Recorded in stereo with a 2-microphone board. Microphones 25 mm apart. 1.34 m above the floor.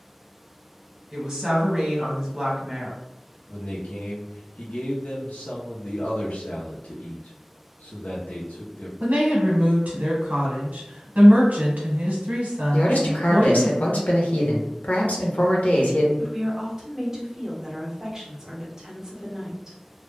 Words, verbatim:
It was Savareen on his black mare. When they came, he gave them some of the other salad to eat, so that they took their... When they had removed to their cottage, the merchant and his three sons... The artist who carved this had once been a heathen. Perhaps in former days he had... We are often made to feel that our affections are but tents of the night.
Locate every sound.
1.1 s a woman speaking: 20° right (ahead or behind), 1.2 m
3.5 s a man speaking: 75° left (ahead or behind), 0.5 m
9.0 s a woman speaking: 75° right (ahead or behind), 1.1 m
12.7 s a man speaking: 70° left (ahead or behind), 0.7 m
16.2 s a woman speaking: 20° right (ahead or behind), 0.9 m